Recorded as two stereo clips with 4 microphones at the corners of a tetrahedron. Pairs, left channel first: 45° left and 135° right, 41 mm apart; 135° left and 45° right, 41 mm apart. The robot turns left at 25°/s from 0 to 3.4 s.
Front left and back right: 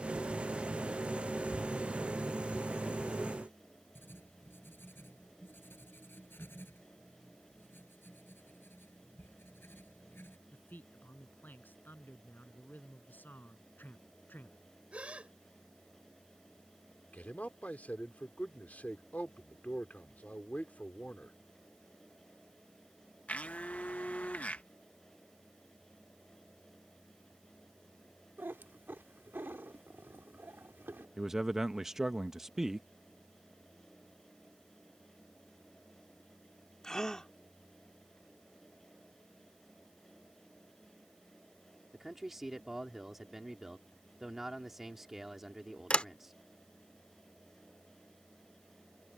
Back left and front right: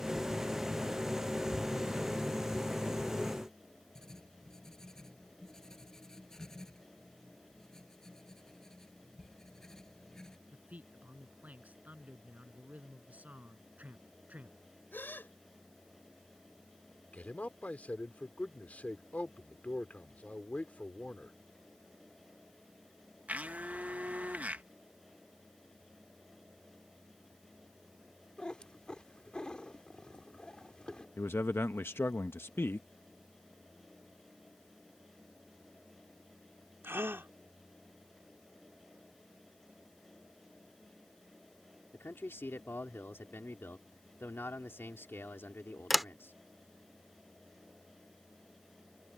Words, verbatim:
feet upon the planks thundered now to the rhythm of the song. Tramp, tramp. Get him up, I said, and for goodness sake, open the door, Thomas. I'll wait for Warner. He was evidently struggling to speak. The country seat at Bald Hills had been rebuilt, though not on the same scale as under the old prince.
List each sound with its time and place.
4.0 s writing: 60° left
10.5 s a man speaking: 5° left
14.9 s a gasp: 165° left
17.1 s a man speaking: 90° left
23.3 s a blender: straight ahead
28.4 s a cat meowing: 155° right
31.2 s a man speaking: 145° left
36.8 s a gasp: 30° right
41.9 s a man speaking: 140° left
45.9 s a sliding door: 45° left